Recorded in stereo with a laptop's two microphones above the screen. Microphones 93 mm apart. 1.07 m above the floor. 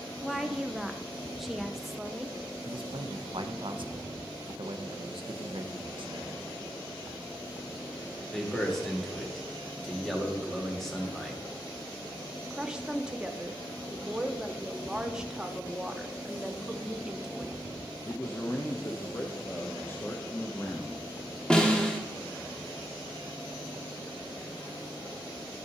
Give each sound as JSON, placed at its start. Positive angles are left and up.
{"t": 0.2, "sound": "a woman speaking", "side_deg": 0, "distance_m": 0.7}
{"t": 2.6, "sound": "a man speaking", "side_deg": -60, "distance_m": 0.7}
{"t": 8.3, "sound": "a man speaking", "side_deg": 0, "distance_m": 1.9}
{"t": 12.5, "sound": "a woman speaking", "side_deg": -10, "distance_m": 0.6}
{"t": 18.1, "sound": "a man speaking", "side_deg": 20, "distance_m": 0.9}
{"t": 21.5, "sound": "a snare drum", "side_deg": 10, "distance_m": 1.4}